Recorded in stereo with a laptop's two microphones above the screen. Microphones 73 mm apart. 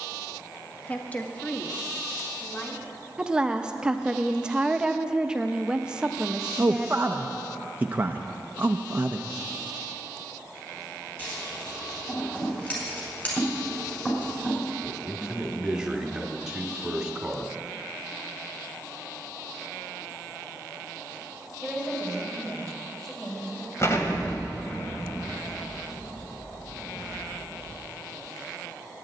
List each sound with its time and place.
0.9 s a woman speaking: 20° left (ahead or behind), 1.2 m
3.2 s a woman speaking: 15° right (ahead or behind), 0.8 m
6.6 s a man speaking: 25° right (ahead or behind), 0.6 m
11.2 s scissors: 20° left (ahead or behind), 5.5 m
14.8 s a man speaking: 5° right (ahead or behind), 2 m
21.6 s a woman speaking: 5° left (ahead or behind), 3.5 m
23.8 s an explosion: 40° left (ahead or behind), 1.8 m